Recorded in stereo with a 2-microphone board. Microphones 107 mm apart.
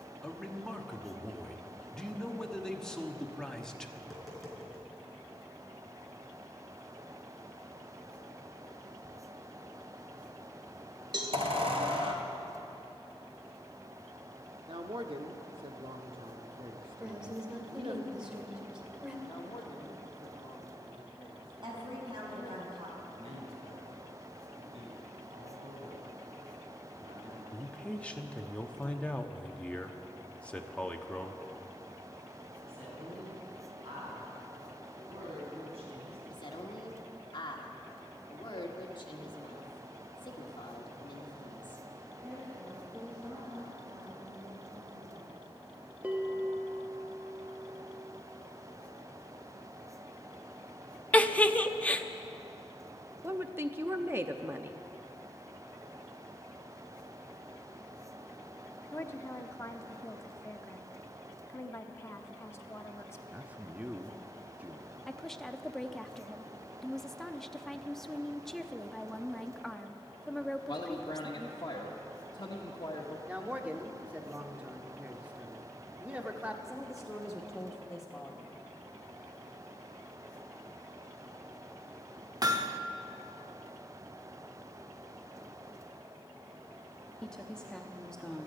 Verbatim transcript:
A remarkable boy. Do you know whether they've sold the prize to... Now, Morgan, said Long John, perhaps it is not clear to the strangers. Now, Morgan, every number on top. Be patient and you'll find out, my dear, said Polychrome. Said only I. A word rich in his mouth, signified many things. One would think you were made of money. George and Helen climbed the hill to the fairground, coming by the path past waterworks. Not from you. I pushed out of the brake after him, and was astonished to find him swinging cheerfully by one lank arm from a rope of creepers. While he was browning in the fire, Tubby inquired, "Now, Morgan," said Long John, prepared to stone, "you never clapped some of the stories we told for this ball." He took his cap and was gone.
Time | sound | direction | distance
0.2 | a man speaking | 5° left (ahead or behind) | 1.1 m
4.0 | tapping | centre (ahead or behind) | 4 m
9.1 | a squeak | 60° right (ahead or behind) | 1.9 m
11.1 | a cowbell | 45° right (ahead or behind) | 2.5 m
14.7 | a man speaking | 55° right (ahead or behind) | 1.0 m
17.0 | a woman speaking | 10° right (ahead or behind) | 2 m
19.3 | a man speaking | 40° left (ahead or behind) | 1.7 m
21.6 | a woman speaking | 50° right (ahead or behind) | 3.5 m
23.1 | a man speaking | 60° right (ahead or behind) | 5 m
27.5 | a man speaking | 10° left (ahead or behind) | 0.9 m
32.6 | a woman speaking | 65° right (ahead or behind) | 5.5 m
36.3 | a woman speaking | 45° left (ahead or behind) | 1.5 m
42.2 | a woman speaking | 20° right (ahead or behind) | 3 m
46.0 | a bell | 15° right (ahead or behind) | 1.3 m
51.1 | a giggle | 15° left (ahead or behind) | 0.5 m
53.2 | a woman speaking | 25° right (ahead or behind) | 0.6 m
58.9 | a woman speaking | 25° left (ahead or behind) | 1.0 m
63.3 | a man speaking | 15° right (ahead or behind) | 0.6 m
65.1 | a woman speaking | 5° left (ahead or behind) | 0.6 m
70.7 | a man speaking | 45° left (ahead or behind) | 1.1 m
73.3 | a man speaking | 15° right (ahead or behind) | 1.2 m
76.6 | a woman speaking | 5° left (ahead or behind) | 1.1 m
82.4 | hammering | 35° right (ahead or behind) | 0.7 m
87.2 | a woman speaking | 5° left (ahead or behind) | 0.9 m